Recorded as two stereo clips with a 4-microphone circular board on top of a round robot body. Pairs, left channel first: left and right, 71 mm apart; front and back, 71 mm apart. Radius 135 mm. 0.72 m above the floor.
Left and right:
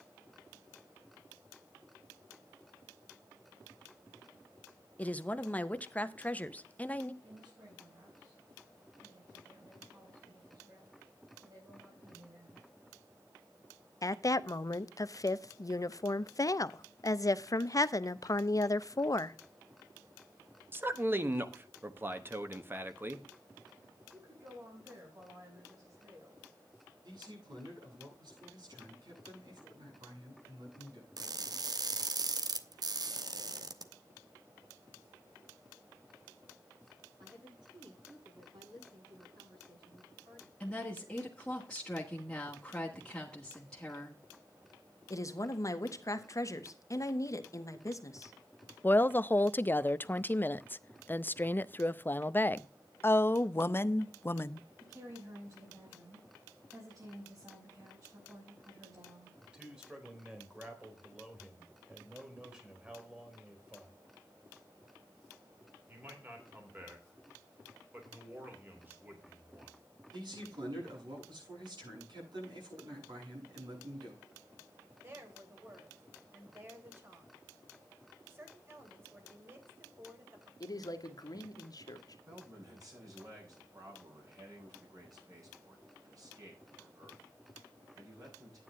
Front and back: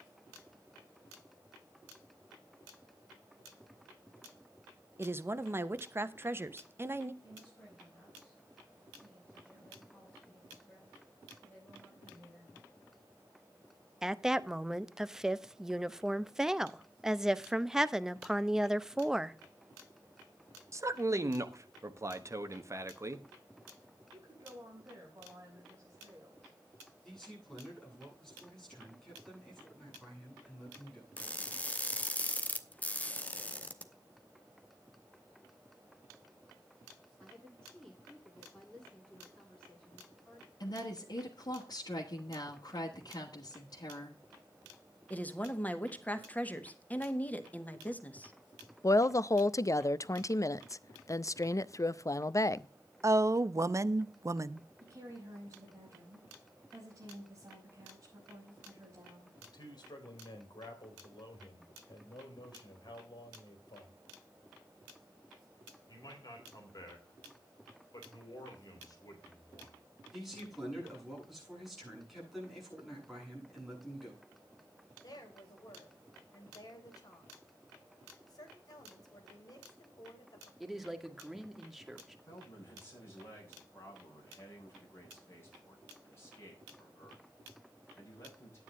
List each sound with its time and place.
5.0 s a woman speaking: 145° left, 1.1 m
7.2 s a woman speaking: 65° right, 5.5 m
14.0 s a woman speaking: 100° left, 0.8 m
20.7 s a man speaking: 140° right, 1.4 m
24.1 s a woman speaking: 130° right, 5 m
27.0 s a man speaking: 80° right, 9.5 m
31.2 s crushing: 70° right, 1.0 m
37.2 s a woman speaking: 80° right, 10 m
40.6 s a woman speaking: 10° left, 2.0 m
45.1 s a woman speaking: 65° left, 1.7 m
48.8 s a woman speaking: 35° left, 0.6 m
53.0 s a woman speaking: 140° left, 0.7 m
54.8 s a woman speaking: 130° right, 5.5 m
59.4 s a man speaking: 15° right, 3.5 m
65.9 s a man speaking: 30° right, 3.5 m
70.1 s a man speaking: 90° right, 9 m
75.0 s a woman speaking: 35° right, 3.5 m
80.6 s a man speaking: 95° left, 1.9 m
82.3 s a man speaking: 55° right, 8.5 m